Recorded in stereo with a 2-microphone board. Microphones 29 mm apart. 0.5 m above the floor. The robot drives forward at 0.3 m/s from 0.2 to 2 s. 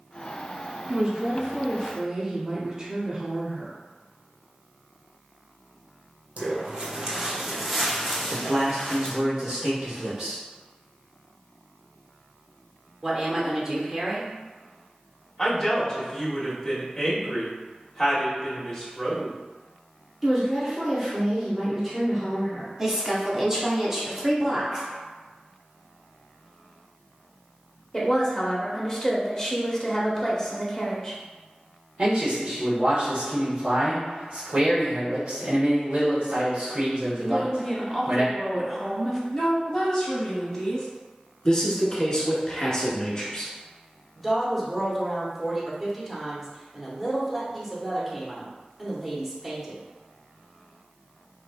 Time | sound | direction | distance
0.9 | a woman speaking | 20° right (ahead or behind) | 0.7 m
6.4 | footsteps | 55° right (ahead or behind) | 1.2 m
8.3 | a man speaking | 20° right (ahead or behind) | 1.9 m
13.0 | a woman speaking | 20° right (ahead or behind) | 1.0 m
15.4 | a woman speaking | 20° left (ahead or behind) | 1.5 m
20.2 | a woman speaking | 5° right (ahead or behind) | 0.9 m
22.8 | a woman speaking | 20° right (ahead or behind) | 0.9 m
27.9 | a woman speaking | 20° left (ahead or behind) | 0.7 m
32.0 | a man speaking | 45° right (ahead or behind) | 1.5 m
37.2 | a woman speaking | 15° right (ahead or behind) | 0.7 m
39.3 | a woman speaking | 25° left (ahead or behind) | 1.8 m
41.5 | a man speaking | 30° left (ahead or behind) | 1.0 m
44.2 | a woman speaking | 5° right (ahead or behind) | 1.0 m